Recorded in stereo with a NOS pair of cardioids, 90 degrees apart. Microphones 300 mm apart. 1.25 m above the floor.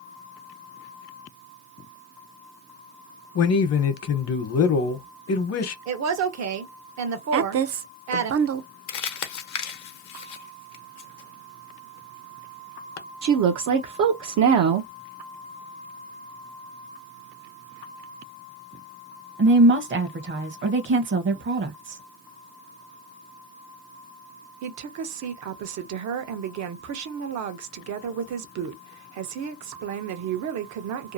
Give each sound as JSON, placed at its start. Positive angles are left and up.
{"t": 3.4, "sound": "a man speaking", "azimuth_deg": 55, "distance_m": 0.9}
{"t": 5.9, "sound": "a woman speaking", "azimuth_deg": -60, "distance_m": 0.8}
{"t": 7.3, "sound": "a woman speaking", "azimuth_deg": -50, "distance_m": 0.6}
{"t": 8.9, "sound": "crumpling", "azimuth_deg": 70, "distance_m": 0.9}
{"t": 13.2, "sound": "a woman speaking", "azimuth_deg": -65, "distance_m": 0.6}
{"t": 19.4, "sound": "a woman speaking", "azimuth_deg": -40, "distance_m": 0.8}
{"t": 24.6, "sound": "a woman speaking", "azimuth_deg": -70, "distance_m": 0.8}